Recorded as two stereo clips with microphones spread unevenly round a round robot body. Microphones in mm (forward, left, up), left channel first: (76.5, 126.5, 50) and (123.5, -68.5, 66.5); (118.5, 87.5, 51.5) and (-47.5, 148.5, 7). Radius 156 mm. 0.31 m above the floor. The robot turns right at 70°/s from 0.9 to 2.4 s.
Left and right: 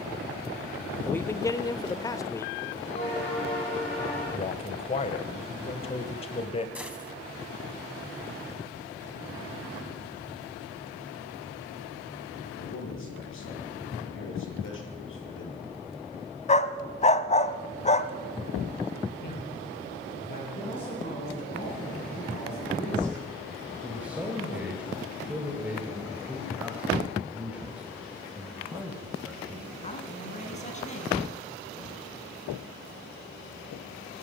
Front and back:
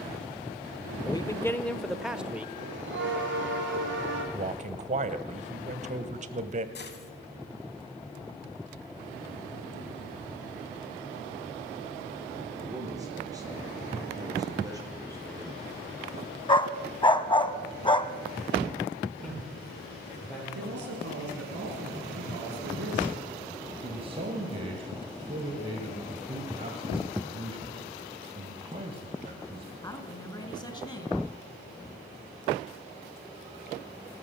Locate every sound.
1.1 s a man speaking: 45° left, 0.9 m; by 2.5 s 140° left, 0.9 m
2.6 s a bell: 175° left, 4.5 m
4.3 s a man speaking: 155° left, 1.5 m
6.8 s a gunshot: 10° left, 2.5 m
12.6 s a man speaking: 90° left, 9 m
16.5 s a dog barking: 50° left, 1.3 m
19.2 s a man speaking: 65° left, 9.5 m
20.6 s a man speaking: 170° left, 5.5 m
23.8 s a man speaking: 165° right, 2 m
29.8 s a man speaking: 50° left, 3.5 m